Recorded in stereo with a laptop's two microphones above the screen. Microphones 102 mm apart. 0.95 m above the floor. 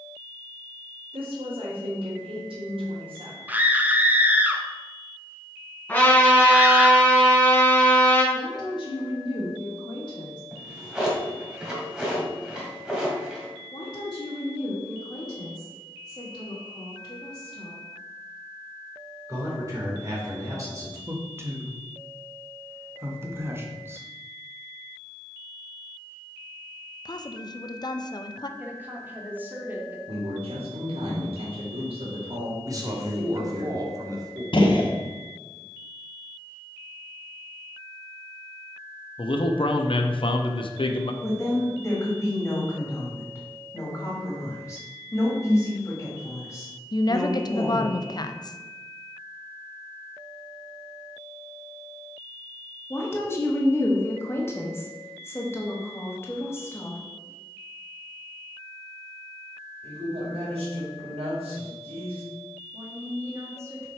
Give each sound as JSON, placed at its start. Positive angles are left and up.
{"t": 1.1, "sound": "a woman speaking", "side_deg": -65, "distance_m": 3.0}
{"t": 3.5, "sound": "a scream", "side_deg": -15, "distance_m": 1.0}
{"t": 5.9, "sound": "a trumpet", "side_deg": 15, "distance_m": 2.5}
{"t": 8.3, "sound": "a woman speaking", "side_deg": 50, "distance_m": 1.8}
{"t": 10.5, "sound": "a drawer", "side_deg": -10, "distance_m": 2.5}
{"t": 13.7, "sound": "a woman speaking", "side_deg": 45, "distance_m": 2.5}
{"t": 19.3, "sound": "a man speaking", "side_deg": -30, "distance_m": 3.5}
{"t": 21.1, "sound": "a man speaking", "side_deg": -25, "distance_m": 1.4}
{"t": 27.1, "sound": "a woman speaking", "side_deg": 45, "distance_m": 0.6}
{"t": 28.6, "sound": "a woman speaking", "side_deg": -20, "distance_m": 1.9}
{"t": 30.1, "sound": "a man speaking", "side_deg": -70, "distance_m": 2.0}
{"t": 32.6, "sound": "a man speaking", "side_deg": -35, "distance_m": 1.8}
{"t": 34.5, "sound": "a gunshot", "side_deg": 55, "distance_m": 1.1}
{"t": 39.2, "sound": "a man speaking", "side_deg": 60, "distance_m": 0.9}
{"t": 41.2, "sound": "a woman speaking", "side_deg": 25, "distance_m": 1.7}
{"t": 46.9, "sound": "a woman speaking", "side_deg": 45, "distance_m": 0.5}
{"t": 52.9, "sound": "a woman speaking", "side_deg": 25, "distance_m": 1.1}
{"t": 59.8, "sound": "a man speaking", "side_deg": -80, "distance_m": 3.5}
{"t": 62.7, "sound": "a woman speaking", "side_deg": -30, "distance_m": 1.5}